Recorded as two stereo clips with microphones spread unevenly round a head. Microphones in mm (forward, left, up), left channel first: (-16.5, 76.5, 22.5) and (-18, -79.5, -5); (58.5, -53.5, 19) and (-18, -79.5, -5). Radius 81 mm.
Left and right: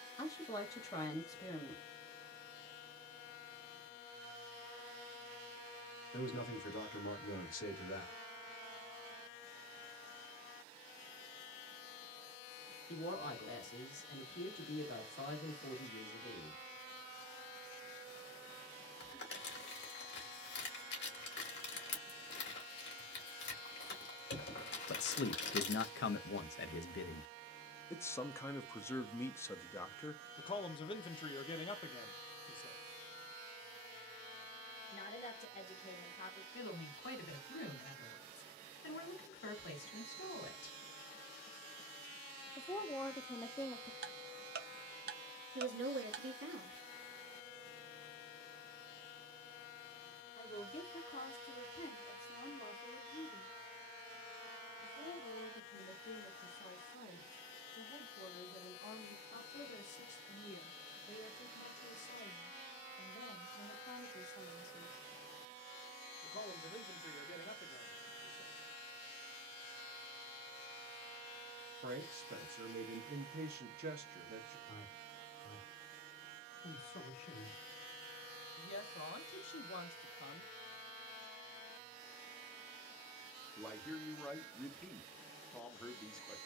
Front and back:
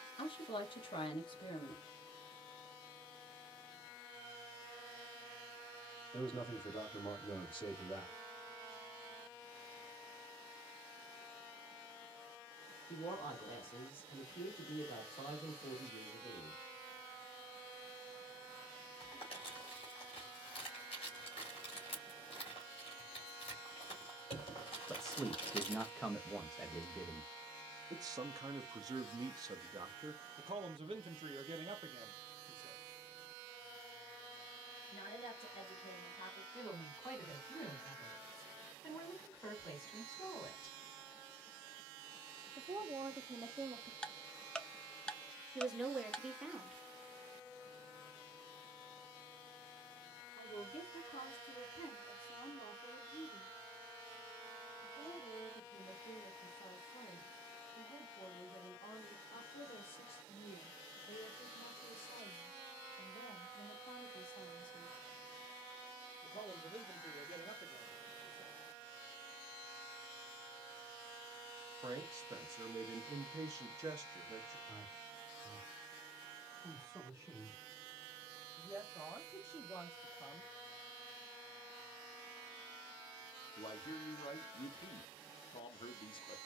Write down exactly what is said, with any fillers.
I should like to try an experiment. There was nothing for Doctor Martineau to say to that. He wore eyeglasses and appeared to be about five or forty years of age. But sleep did not come at once at his bidding. It's some kind of preserved meat, said the doctor. The columns of infantry are getting up again, he said. Not enough to educate in the topic. It'll mean quite a bit of room, evidence. And we're looking for a place to install it. Before war became a thing of... He was nowhere to be found. I will give her cause to repent of some unlawful duty. Before war became a thing of precise flight, the headquarters of an army upward of sixth year, they were taken to a silence, and then when the chronicles silences. The columns of infantry are getting up again, he said. Frank Spencer made an impatient gesture that I, uh, I'm so ashamed. Yes, Aunt, if she wants to come. Do I hear you right? Repeat. Tom heard these questions.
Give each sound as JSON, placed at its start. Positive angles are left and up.
{"t": 0.2, "sound": "a woman speaking", "azimuth_deg": 20, "distance_m": 0.8}
{"t": 6.1, "sound": "a man speaking", "azimuth_deg": 75, "distance_m": 2.0}
{"t": 12.9, "sound": "a woman speaking", "azimuth_deg": 65, "distance_m": 2.0}
{"t": 19.0, "sound": "crumpling", "azimuth_deg": 60, "distance_m": 2.5}
{"t": 24.9, "sound": "a man speaking", "azimuth_deg": 110, "distance_m": 0.6}
{"t": 27.9, "sound": "a man speaking", "azimuth_deg": 165, "distance_m": 0.6}
{"t": 30.4, "sound": "a man speaking", "azimuth_deg": 150, "distance_m": 0.7}
{"t": 34.9, "sound": "a woman speaking", "azimuth_deg": 40, "distance_m": 1.4}
{"t": 36.5, "sound": "a woman speaking", "azimuth_deg": 100, "distance_m": 2.5}
{"t": 42.6, "sound": "a woman speaking", "azimuth_deg": 165, "distance_m": 0.7}
{"t": 44.0, "sound": "ticking", "azimuth_deg": -65, "distance_m": 0.7}
{"t": 45.5, "sound": "a woman speaking", "azimuth_deg": -75, "distance_m": 1.4}
{"t": 50.4, "sound": "a woman speaking", "azimuth_deg": 35, "distance_m": 1.2}
{"t": 54.8, "sound": "a woman speaking", "azimuth_deg": 70, "distance_m": 1.5}
{"t": 59.3, "sound": "a woman speaking", "azimuth_deg": 40, "distance_m": 1.3}
{"t": 66.2, "sound": "a man speaking", "azimuth_deg": 55, "distance_m": 2.0}
{"t": 71.8, "sound": "a man speaking", "azimuth_deg": -125, "distance_m": 1.1}
{"t": 74.7, "sound": "a man speaking", "azimuth_deg": 110, "distance_m": 1.1}
{"t": 78.6, "sound": "a woman speaking", "azimuth_deg": 95, "distance_m": 1.1}
{"t": 83.6, "sound": "a man speaking", "azimuth_deg": 5, "distance_m": 0.8}